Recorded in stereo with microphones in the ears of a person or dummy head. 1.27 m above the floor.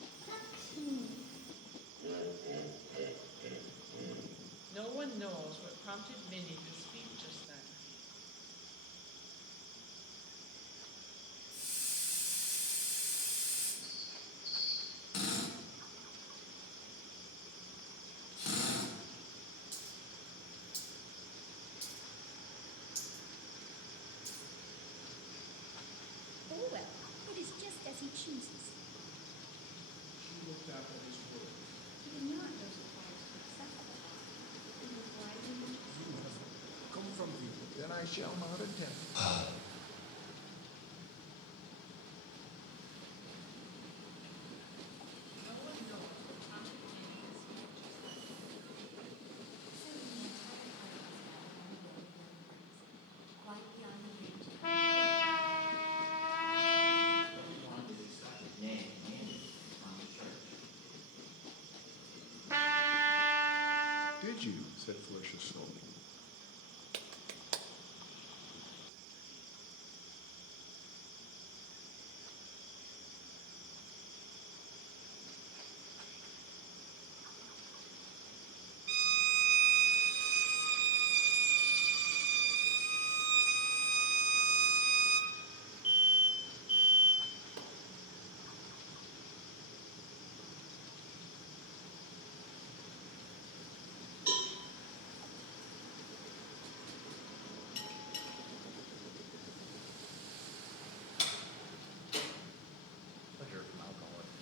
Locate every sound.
0.1 s a child speaking: 30° left (ahead or behind), 2.5 m; by 1.5 s 20° right (ahead or behind), 1.2 m
2.0 s laughter: 50° right (ahead or behind), 1.3 m
4.7 s a woman speaking: 5° right (ahead or behind), 1.2 m
11.5 s a hiss: 50° left (ahead or behind), 2.5 m
13.8 s a bird: 80° left, 4.5 m
15.1 s a drill: 85° left, 1.8 m
19.7 s a dropped coin: 10° left (ahead or behind), 1.5 m
26.5 s a woman speaking: 40° right (ahead or behind), 0.7 m
30.2 s a woman speaking: centre (ahead or behind), 3 m
32.0 s a woman speaking: 40° left (ahead or behind), 1.8 m
35.9 s a man speaking: 75° right (ahead or behind), 0.8 m
37.8 s a man speaking: 20° left (ahead or behind), 0.7 m
39.1 s breathing: 75° left (ahead or behind), 0.6 m
45.4 s a woman speaking: 60° left (ahead or behind), 2 m
49.7 s a woman speaking: 75° left (ahead or behind), 4 m
54.6 s a trumpet: 45° left (ahead or behind), 0.8 m
57.3 s a man speaking: 35° left (ahead or behind), 4 m
62.5 s a trumpet: 15° right (ahead or behind), 0.8 m
64.2 s a man speaking: 75° left (ahead or behind), 0.7 m
66.9 s a clap: 70° right (ahead or behind), 0.5 m
78.9 s a violin: 55° right (ahead or behind), 0.8 m
85.8 s an alarm: 5° right (ahead or behind), 2.5 m
87.6 s a splash: 70° right (ahead or behind), 2 m
94.3 s a cowbell: 10° right (ahead or behind), 2.5 m
97.8 s a bell: 75° left (ahead or behind), 1.1 m
101.2 s a door slam: 35° left (ahead or behind), 2 m
103.4 s a man speaking: 10° right (ahead or behind), 1.2 m